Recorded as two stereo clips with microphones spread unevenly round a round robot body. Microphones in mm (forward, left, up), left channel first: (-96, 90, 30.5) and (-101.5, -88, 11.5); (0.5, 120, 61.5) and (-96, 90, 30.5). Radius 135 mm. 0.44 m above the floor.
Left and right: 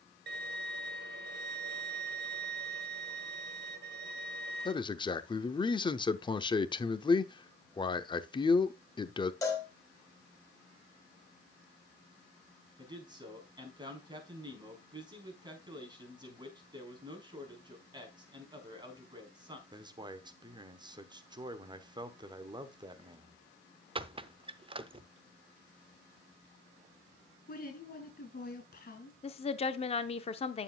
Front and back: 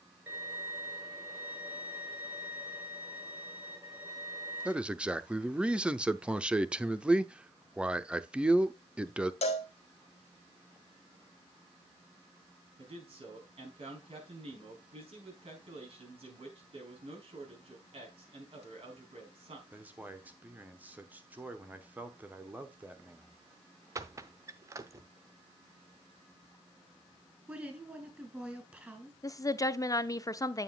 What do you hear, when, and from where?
0.3 s a violin: 95° right, 1.3 m
4.7 s a man speaking: 145° left, 0.8 m
9.4 s a cowbell: 10° left, 1.3 m
12.8 s a man speaking: 155° right, 4.5 m
19.7 s a man speaking: 130° right, 1.1 m
23.9 s a squeak: 140° right, 0.7 m
27.5 s a woman speaking: 125° left, 4.5 m
29.2 s a woman speaking: 75° left, 0.8 m